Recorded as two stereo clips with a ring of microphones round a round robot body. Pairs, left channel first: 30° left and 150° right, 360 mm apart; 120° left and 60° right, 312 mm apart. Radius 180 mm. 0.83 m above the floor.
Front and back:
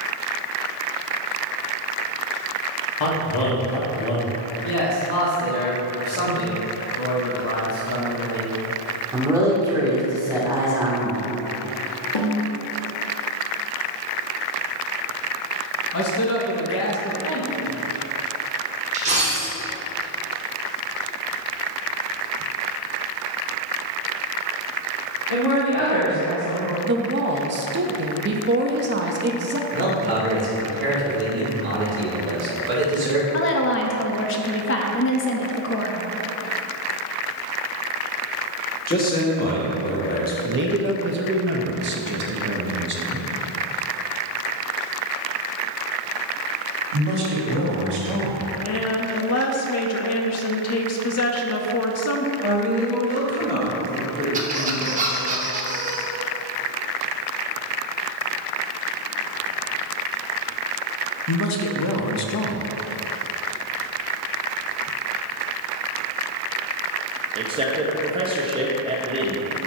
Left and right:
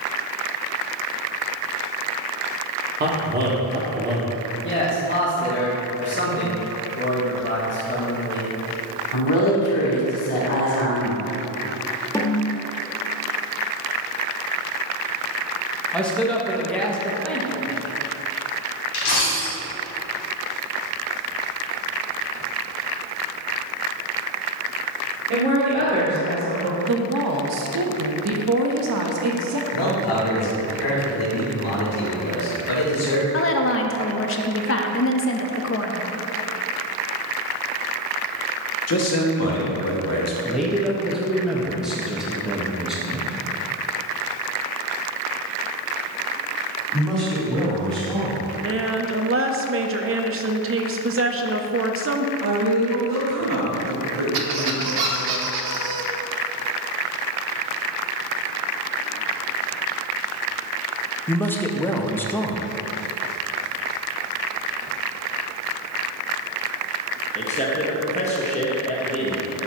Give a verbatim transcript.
Hot blood, hot blood. Yes, Oscillator, or something, roared the rock stubbornly. I'm really curious to set eyes on him. I stood up in a gasp of pain. And where are the others? The wall stood there before his eyes exactly. Milk powder is a comparatively new commodity in West, but it deserved. I'll let a lion tell worshipping the fat and then send it to the coroner. Just send the money, right? Lady of the remembrance, suggested Grandmaster. You must get more strong. And unless Major Anderson takes possession of Fort Sumter, I will come out. You must get well and strong. Accepted a professorship at Lynn.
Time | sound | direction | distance
3.0 | a man speaking | straight ahead | 1.5 m
4.6 | a man speaking | 70° left | 1.9 m
9.1 | a man speaking | 130° left | 2 m
12.2 | a snare drum | 40° left | 1.2 m
15.9 | a man speaking | 35° left | 1.2 m
18.9 | a dropped coin | 140° left | 1.2 m
25.3 | a woman speaking | 10° right | 1.9 m
26.9 | a woman speaking | 95° right | 0.6 m
29.7 | a man speaking | 150° left | 2.5 m
33.3 | a woman speaking | 80° left | 0.6 m
38.9 | a man speaking | 90° left | 1.3 m
40.4 | a man speaking | 145° right | 0.7 m
46.9 | a man speaking | 150° right | 1.8 m
48.6 | a woman speaking | 15° right | 0.7 m
52.4 | a woman speaking | 35° right | 2 m
54.3 | a squeak | 80° right | 0.7 m
61.3 | a man speaking | 40° left | 0.7 m
67.3 | a man speaking | 155° left | 0.8 m